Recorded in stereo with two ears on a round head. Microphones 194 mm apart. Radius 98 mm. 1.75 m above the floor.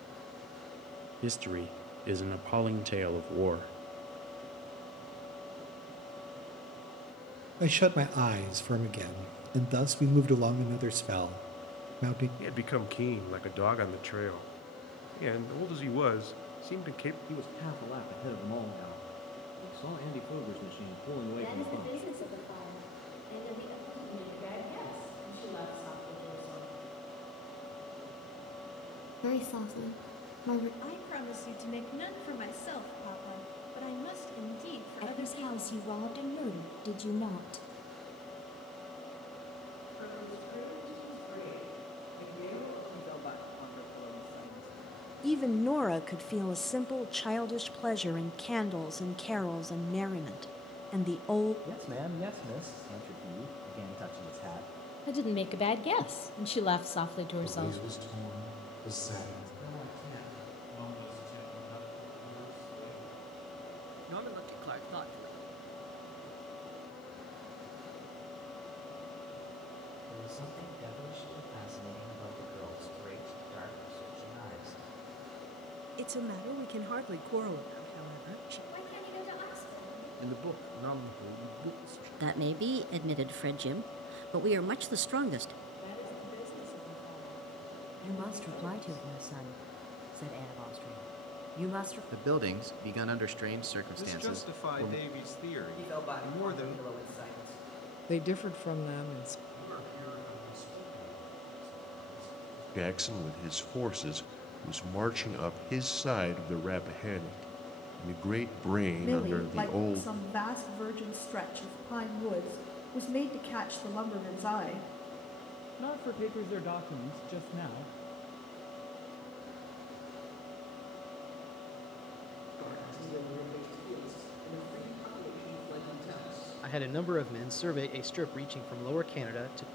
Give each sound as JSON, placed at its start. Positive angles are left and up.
{"t": 1.2, "sound": "a man speaking", "side_deg": -35, "distance_m": 0.6}
{"t": 7.6, "sound": "a man speaking", "side_deg": -35, "distance_m": 1.0}
{"t": 12.4, "sound": "a man speaking", "side_deg": 65, "distance_m": 1.1}
{"t": 17.3, "sound": "a man speaking", "side_deg": 40, "distance_m": 1.8}
{"t": 21.4, "sound": "a woman speaking", "side_deg": 45, "distance_m": 10.0}
{"t": 23.9, "sound": "a woman speaking", "side_deg": 10, "distance_m": 9.0}
{"t": 29.2, "sound": "a woman speaking", "side_deg": 80, "distance_m": 1.5}
{"t": 30.8, "sound": "a woman speaking", "side_deg": 35, "distance_m": 3.5}
{"t": 35.0, "sound": "a woman speaking", "side_deg": 25, "distance_m": 2.5}
{"t": 40.0, "sound": "a woman speaking", "side_deg": 85, "distance_m": 9.5}
{"t": 42.9, "sound": "a man speaking", "side_deg": 35, "distance_m": 2.0}
{"t": 45.2, "sound": "a woman speaking", "side_deg": 0, "distance_m": 0.9}
{"t": 51.6, "sound": "a man speaking", "side_deg": -10, "distance_m": 1.9}
{"t": 55.1, "sound": "a woman speaking", "side_deg": 25, "distance_m": 1.3}
{"t": 57.4, "sound": "a man speaking", "side_deg": 20, "distance_m": 8.0}
{"t": 59.6, "sound": "a man speaking", "side_deg": 15, "distance_m": 10.0}
{"t": 64.1, "sound": "a man speaking", "side_deg": -60, "distance_m": 1.3}
{"t": 70.1, "sound": "a man speaking", "side_deg": -5, "distance_m": 6.0}
{"t": 76.0, "sound": "a woman speaking", "side_deg": -50, "distance_m": 1.0}
{"t": 78.7, "sound": "a woman speaking", "side_deg": 35, "distance_m": 8.0}
{"t": 80.2, "sound": "a man speaking", "side_deg": -80, "distance_m": 1.0}
{"t": 82.2, "sound": "a woman speaking", "side_deg": -55, "distance_m": 0.7}
{"t": 85.8, "sound": "a woman speaking", "side_deg": 35, "distance_m": 7.0}
{"t": 88.0, "sound": "a woman speaking", "side_deg": -5, "distance_m": 1.5}
{"t": 92.1, "sound": "a man speaking", "side_deg": -75, "distance_m": 1.0}
{"t": 94.0, "sound": "a man speaking", "side_deg": 80, "distance_m": 2.0}
{"t": 95.8, "sound": "a man speaking", "side_deg": 5, "distance_m": 6.5}
{"t": 98.1, "sound": "a woman speaking", "side_deg": 35, "distance_m": 0.9}
{"t": 99.5, "sound": "a man speaking", "side_deg": -85, "distance_m": 7.0}
{"t": 102.8, "sound": "a man speaking", "side_deg": 0, "distance_m": 1.2}
{"t": 109.0, "sound": "a woman speaking", "side_deg": 10, "distance_m": 3.5}
{"t": 115.8, "sound": "a man speaking", "side_deg": 35, "distance_m": 1.3}
{"t": 122.6, "sound": "a man speaking", "side_deg": 45, "distance_m": 6.5}
{"t": 126.6, "sound": "a man speaking", "side_deg": 5, "distance_m": 0.9}